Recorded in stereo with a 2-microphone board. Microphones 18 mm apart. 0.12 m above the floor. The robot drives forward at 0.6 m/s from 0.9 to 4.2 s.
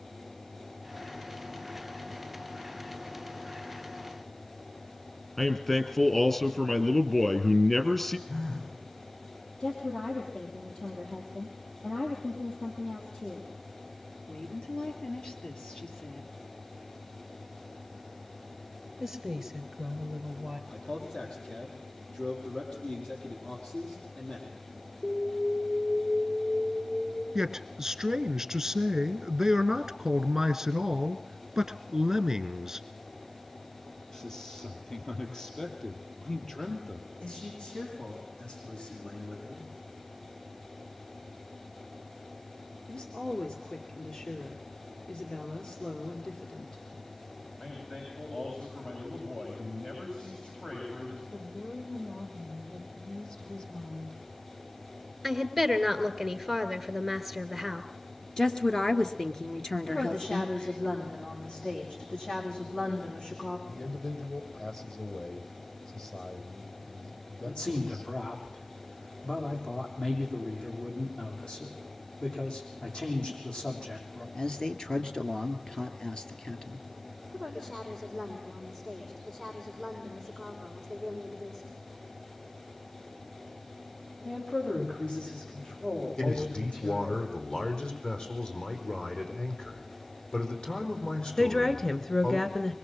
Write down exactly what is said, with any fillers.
I am thankful also for my little boy who never see Just what I was thinking, returned her husband, and I was thinking of something else too. Wait until I finish this, she said. His face had grown a little white. I called a taxicab, drove direct to the executive offices, and met him. Yet, strange to say, they are not called mice at all, but lemmings. This is something unexpected. We dreamt them. Is she cheerful? asked Lucy languidly. He was always quick and assured. Isabella slow and diffident. I am thankful also for my little boy who never ceased to pray for his... The very monotony had eased his mind. I had better not look any farther for the master of the house. Just what I was thinking, returned her husband. From the shadows of London on the stage to the shadows of London or Chicago. The individual passes away, society. That seemed abrupt, but I thought maybe the reader wouldn't notice it, because I changed the subject. As they trudged along, Tot asked the captain. What are the shadows of London on the stage to the shadows of London or Chicago as they really exist? And further increases his control. In its deep water, the largest vessels might ride at anchor. But at the time of my story... They dragged him through a gap in the...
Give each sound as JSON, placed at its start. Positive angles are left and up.
{"t": 5.4, "sound": "a man speaking", "side_deg": 20, "distance_m": 1.9}
{"t": 8.3, "sound": "a phone buzzing", "side_deg": 45, "distance_m": 5.5}
{"t": 9.6, "sound": "a woman speaking", "side_deg": 55, "distance_m": 3.0}
{"t": 14.3, "sound": "a woman speaking", "side_deg": 60, "distance_m": 2.5}
{"t": 19.0, "sound": "a woman speaking", "side_deg": -5, "distance_m": 2.5}
{"t": 20.7, "sound": "a man speaking", "side_deg": 65, "distance_m": 5.0}
{"t": 25.0, "sound": "an alarm", "side_deg": 75, "distance_m": 6.5}
{"t": 27.4, "sound": "a man speaking", "side_deg": -25, "distance_m": 1.5}
{"t": 34.1, "sound": "a man speaking", "side_deg": 30, "distance_m": 2.5}
{"t": 37.2, "sound": "a man speaking", "side_deg": 70, "distance_m": 7.5}
{"t": 42.9, "sound": "a woman speaking", "side_deg": 55, "distance_m": 2.5}
{"t": 47.6, "sound": "a man speaking", "side_deg": 40, "distance_m": 8.5}
{"t": 51.3, "sound": "a woman speaking", "side_deg": 55, "distance_m": 4.5}
{"t": 55.2, "sound": "a woman speaking", "side_deg": 0, "distance_m": 1.8}
{"t": 58.4, "sound": "a woman speaking", "side_deg": 35, "distance_m": 1.5}
{"t": 59.9, "sound": "a woman speaking", "side_deg": 60, "distance_m": 7.5}
{"t": 63.7, "sound": "a man speaking", "side_deg": 50, "distance_m": 3.5}
{"t": 67.5, "sound": "a man speaking", "side_deg": 75, "distance_m": 6.5}
{"t": 74.3, "sound": "a man speaking", "side_deg": 50, "distance_m": 1.9}
{"t": 77.3, "sound": "a woman speaking", "side_deg": 25, "distance_m": 5.5}
{"t": 84.2, "sound": "a woman speaking", "side_deg": 80, "distance_m": 9.0}
{"t": 86.2, "sound": "a man speaking", "side_deg": 60, "distance_m": 4.5}
{"t": 91.4, "sound": "a woman speaking", "side_deg": 25, "distance_m": 1.3}